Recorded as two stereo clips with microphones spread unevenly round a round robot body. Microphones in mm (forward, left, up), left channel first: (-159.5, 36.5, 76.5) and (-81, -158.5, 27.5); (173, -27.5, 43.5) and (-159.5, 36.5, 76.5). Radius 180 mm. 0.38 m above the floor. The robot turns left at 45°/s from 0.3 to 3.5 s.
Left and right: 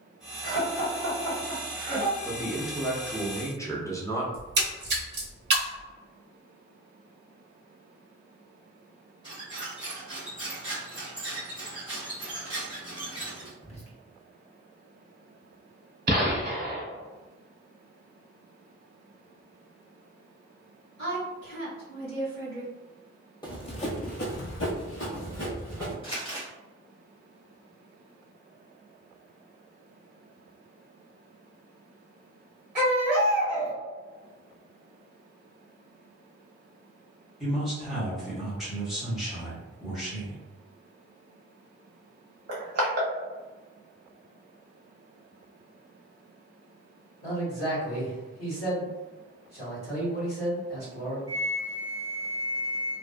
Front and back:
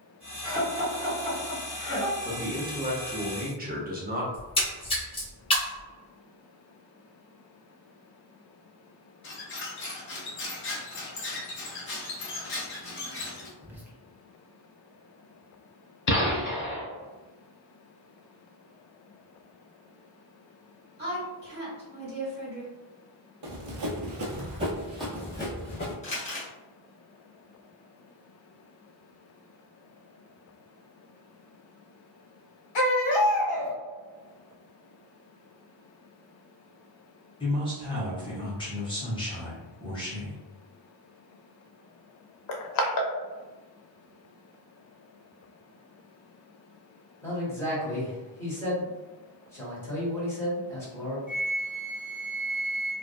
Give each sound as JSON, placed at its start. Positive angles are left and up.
{"t": 0.4, "sound": "laughter", "azimuth_deg": 140, "distance_m": 1.9}
{"t": 2.2, "sound": "a man speaking", "azimuth_deg": -100, "distance_m": 0.8}
{"t": 4.3, "sound": "a splash", "azimuth_deg": -80, "distance_m": 0.9}
{"t": 9.2, "sound": "a squeak", "azimuth_deg": 35, "distance_m": 1.0}
{"t": 13.6, "sound": "whispering", "azimuth_deg": 80, "distance_m": 0.8}
{"t": 16.1, "sound": "a gunshot", "azimuth_deg": -55, "distance_m": 1.1}
{"t": 21.0, "sound": "a woman speaking", "azimuth_deg": 100, "distance_m": 1.7}
{"t": 23.4, "sound": "running footsteps", "azimuth_deg": 175, "distance_m": 0.7}
{"t": 26.0, "sound": "crumpling", "azimuth_deg": 40, "distance_m": 1.1}
{"t": 32.8, "sound": "a baby crying", "azimuth_deg": 10, "distance_m": 1.4}
{"t": 37.4, "sound": "a man speaking", "azimuth_deg": -25, "distance_m": 1.1}
{"t": 42.5, "sound": "crushing", "azimuth_deg": -30, "distance_m": 0.7}
{"t": 47.2, "sound": "a man speaking", "azimuth_deg": 65, "distance_m": 1.7}
{"t": 51.3, "sound": "a flute", "azimuth_deg": 20, "distance_m": 1.9}